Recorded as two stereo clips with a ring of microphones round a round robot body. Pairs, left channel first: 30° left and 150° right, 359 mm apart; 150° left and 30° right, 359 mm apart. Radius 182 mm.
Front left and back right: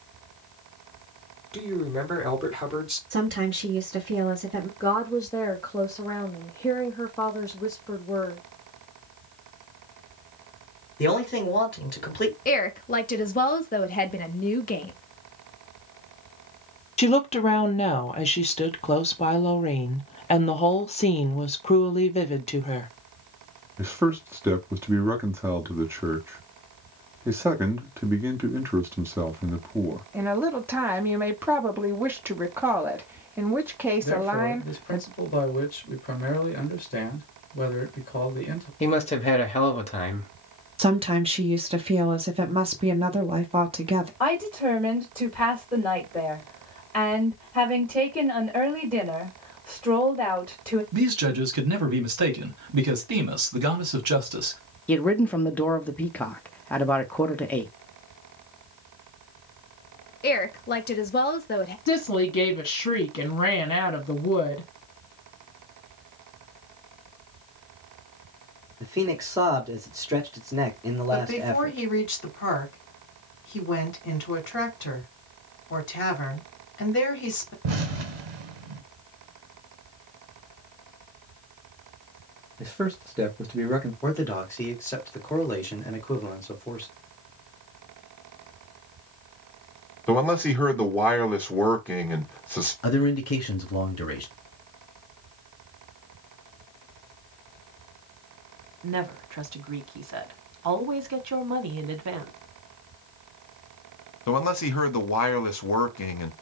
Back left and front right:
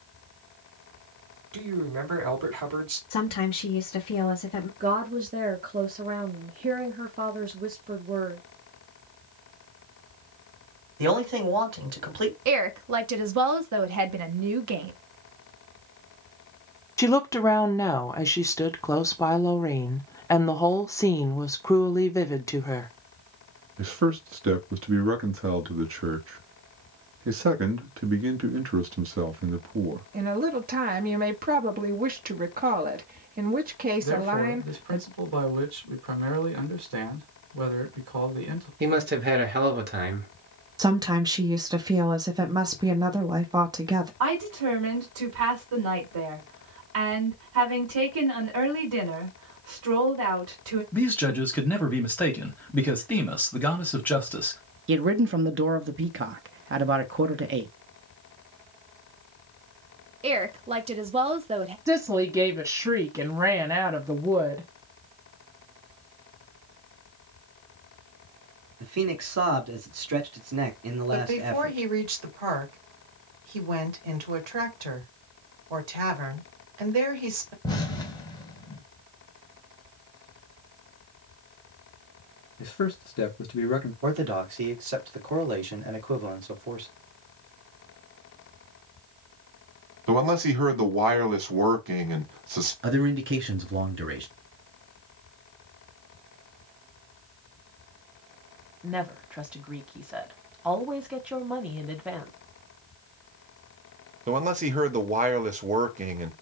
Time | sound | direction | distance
1.5 | a man speaking | 60° right | 2 m
3.1 | a woman speaking | 160° left | 1.0 m
4.8 | a woman speaking | 40° right | 0.8 m
11.0 | a man speaking | 30° right | 2 m
12.4 | a woman speaking | 30° right | 0.7 m
17.0 | a woman speaking | 80° left | 0.6 m
23.8 | a man speaking | 70° right | 0.8 m
30.1 | a woman speaking | 70° right | 0.7 m
34.0 | a man speaking | 40° right | 1.6 m
38.8 | a man speaking | 20° right | 1.1 m
40.8 | a woman speaking | 95° right | 0.6 m
44.2 | a woman speaking | 55° right | 1.9 m
50.9 | a man speaking | 125° right | 1.2 m
54.9 | a man speaking | 55° right | 0.6 m
60.2 | a woman speaking | 20° left | 0.6 m
61.9 | a woman speaking | 45° left | 1.0 m
68.8 | a man speaking | 70° right | 1.3 m
71.1 | a woman speaking | 30° right | 1.6 m
77.6 | an explosion | 130° right | 0.9 m
82.6 | a man speaking | 125° left | 0.8 m
84.0 | a man speaking | 50° right | 1.6 m
90.1 | a man speaking | 55° right | 1.5 m
92.8 | a man speaking | 10° left | 1.1 m
98.8 | a woman speaking | 115° right | 1.2 m
104.3 | a man speaking | 30° left | 0.7 m